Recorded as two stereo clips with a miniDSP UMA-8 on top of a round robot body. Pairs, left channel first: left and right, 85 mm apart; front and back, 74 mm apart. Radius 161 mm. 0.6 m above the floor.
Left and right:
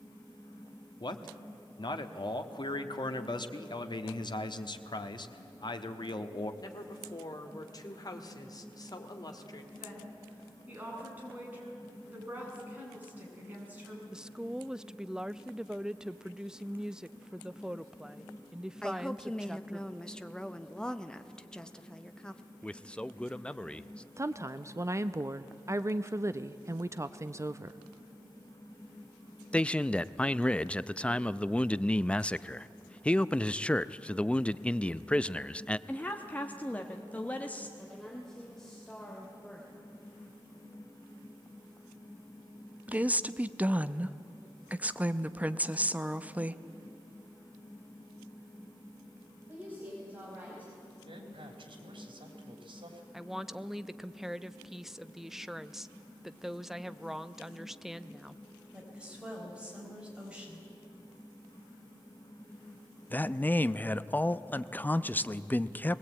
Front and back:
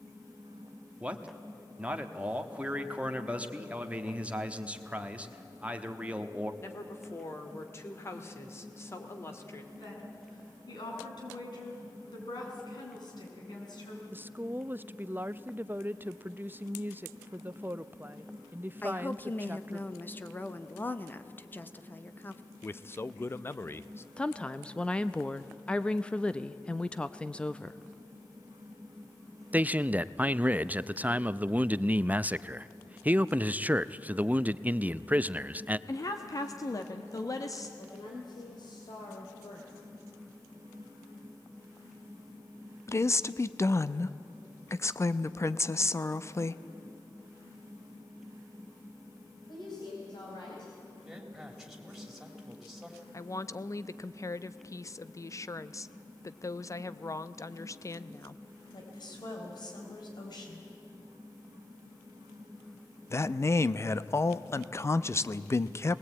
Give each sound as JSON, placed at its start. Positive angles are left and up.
{"t": 1.0, "sound": "a man speaking", "azimuth_deg": 110, "distance_m": 1.4}
{"t": 6.6, "sound": "a woman speaking", "azimuth_deg": 50, "distance_m": 2.0}
{"t": 9.7, "sound": "a woman speaking", "azimuth_deg": -20, "distance_m": 6.5}
{"t": 14.1, "sound": "a woman speaking", "azimuth_deg": -165, "distance_m": 0.6}
{"t": 18.8, "sound": "a woman speaking", "azimuth_deg": 20, "distance_m": 1.0}
{"t": 22.6, "sound": "a man speaking", "azimuth_deg": 20, "distance_m": 0.7}
{"t": 24.2, "sound": "a woman speaking", "azimuth_deg": -65, "distance_m": 0.7}
{"t": 29.5, "sound": "a man speaking", "azimuth_deg": 150, "distance_m": 0.6}
{"t": 35.9, "sound": "a woman speaking", "azimuth_deg": 20, "distance_m": 1.3}
{"t": 37.8, "sound": "a woman speaking", "azimuth_deg": 5, "distance_m": 3.0}
{"t": 42.9, "sound": "a woman speaking", "azimuth_deg": -25, "distance_m": 0.8}
{"t": 49.5, "sound": "a woman speaking", "azimuth_deg": -20, "distance_m": 4.0}
{"t": 51.0, "sound": "a man speaking", "azimuth_deg": -95, "distance_m": 3.5}
{"t": 53.1, "sound": "a woman speaking", "azimuth_deg": -5, "distance_m": 0.8}
{"t": 58.7, "sound": "a woman speaking", "azimuth_deg": -15, "distance_m": 4.5}
{"t": 63.1, "sound": "a man speaking", "azimuth_deg": 30, "distance_m": 0.7}